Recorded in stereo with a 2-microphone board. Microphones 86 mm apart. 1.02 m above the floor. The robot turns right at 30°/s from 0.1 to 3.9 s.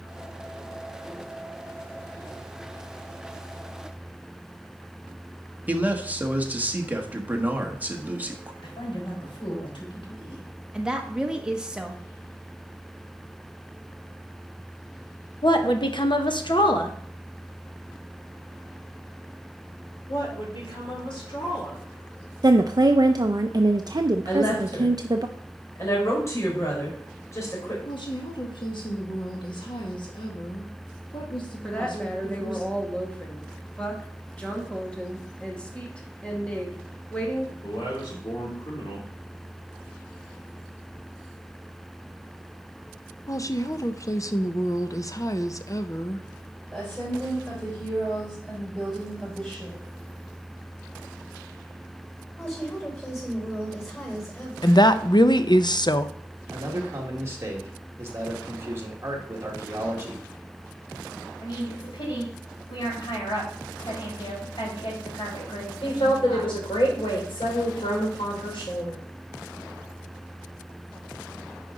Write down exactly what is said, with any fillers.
He left so as to seek after Bernard, said Lucy. And that really is so. What would become of Estralla? What would become of Estralla? Then the play went on, and an attendant presently came to the bar. And I wrote to your brother. Just a quick... Well, she held her place in the world as high as ever. What was the... For that matter, they were all loafing. Buck, John Thornton, and Skeet, and Nig, waiting... Well, I was a born criminal. While she held her place in the world as high as ever. The ascending of the heroes and the building of the ship. While she held her place in the world as high as ever. And that really is so. Another common mistake is that of confusing art with archaeology. I mean, it's a pity we aren't higher up than Anthea as to get the carpet where he felt that it was a great weight suddenly thrown upon her shoulder.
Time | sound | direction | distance
5.7 | a man speaking | 20° right (ahead or behind) | 1.2 m
8.6 | a man speaking | 75° left (ahead or behind) | 4.5 m
10.7 | a woman speaking | 10° right (ahead or behind) | 1.2 m
15.4 | a woman speaking | 65° left (ahead or behind) | 1.1 m
20.1 | a woman speaking | 75° left (ahead or behind) | 4 m
22.4 | a woman speaking | 50° right (ahead or behind) | 0.5 m
24.3 | a woman speaking | 35° left (ahead or behind) | 4 m
27.9 | a woman speaking | 65° left (ahead or behind) | 1.6 m
31.6 | a woman speaking | 15° left (ahead or behind) | 1.8 m
37.6 | a man speaking | 60° left (ahead or behind) | 3 m
43.3 | a woman speaking | 40° left (ahead or behind) | 0.6 m
46.7 | a woman speaking | centre (ahead or behind) | 5 m
52.4 | a woman speaking | 30° left (ahead or behind) | 5 m
54.6 | a woman speaking | 55° left (ahead or behind) | 0.5 m
56.5 | a man speaking | 30° right (ahead or behind) | 1.9 m
61.4 | a woman speaking | 65° left (ahead or behind) | 5 m
65.8 | a woman speaking | 80° left | 4 m